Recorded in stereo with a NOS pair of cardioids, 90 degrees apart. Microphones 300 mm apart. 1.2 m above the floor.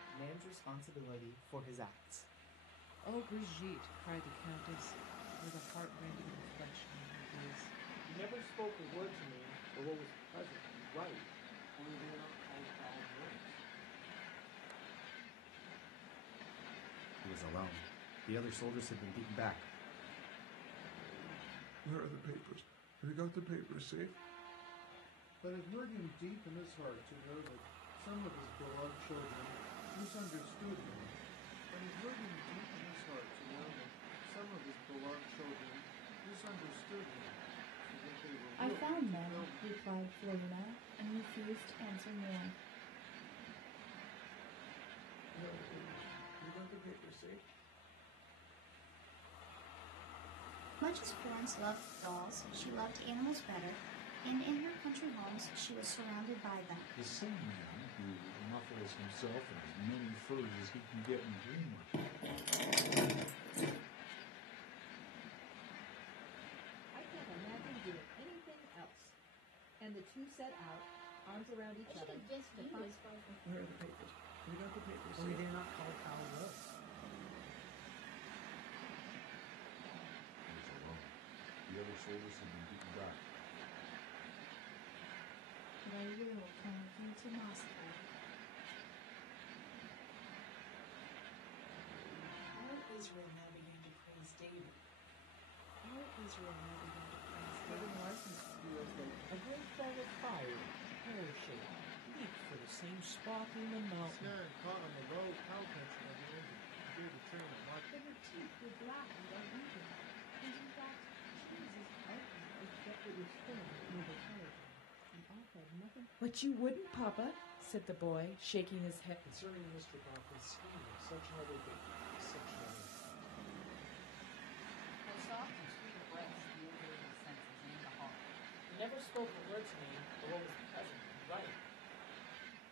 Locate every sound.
0.1 s a man speaking: 40° left, 1.8 m; by 2.3 s 55° right, 0.6 m
3.0 s a woman speaking: 30° left, 0.5 m
8.1 s a man speaking: 15° left, 1.7 m
11.8 s a man speaking: 5° right, 1.9 m
17.2 s a man speaking: 50° left, 0.7 m
21.9 s a man speaking: 65° right, 0.7 m
25.4 s a man speaking: 35° left, 1.2 m
31.7 s a man speaking: 15° right, 1.1 m
38.6 s a woman speaking: 25° right, 1.1 m
45.3 s a man speaking: 50° left, 1.8 m
50.8 s a woman speaking: 65° right, 1.0 m
57.0 s a man speaking: 65° left, 1.4 m
61.9 s dripping: 25° left, 1.6 m
66.9 s a woman speaking: 5° right, 0.8 m
71.8 s a woman speaking: 10° left, 2 m
73.5 s a man speaking: 35° right, 0.9 m
75.2 s a man speaking: 40° right, 0.8 m
80.5 s a man speaking: 45° right, 0.9 m
85.8 s a woman speaking: 30° left, 1.5 m
92.5 s a woman speaking: 60° left, 2 m
95.8 s a woman speaking: 20° left, 1.3 m
97.7 s a woman speaking: 5° right, 1.2 m
99.3 s a man speaking: 20° right, 0.7 m
104.0 s a man speaking: 45° right, 0.6 m
107.9 s a woman speaking: 30° left, 1.4 m
113.0 s a woman speaking: 20° right, 0.7 m
116.2 s a woman speaking: 45° left, 0.6 m
119.2 s a man speaking: 30° left, 1.8 m
125.1 s a woman speaking: straight ahead, 2 m
128.7 s a man speaking: 20° left, 2 m